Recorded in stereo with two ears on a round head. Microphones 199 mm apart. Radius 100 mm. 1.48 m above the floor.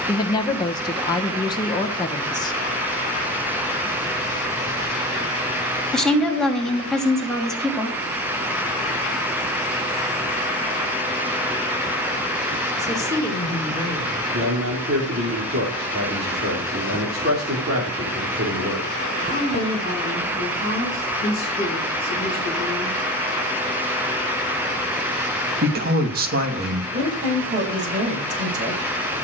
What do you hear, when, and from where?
0.1 s a woman speaking: 20° left (ahead or behind), 1.3 m
5.9 s a woman speaking: 5° left (ahead or behind), 2.5 m
12.8 s a woman speaking: 15° right (ahead or behind), 5 m
14.3 s a man speaking: 45° right (ahead or behind), 3.5 m
19.3 s a woman speaking: 40° right (ahead or behind), 8.5 m
25.6 s a man speaking: 45° right (ahead or behind), 2.5 m
26.9 s a woman speaking: 35° right (ahead or behind), 7 m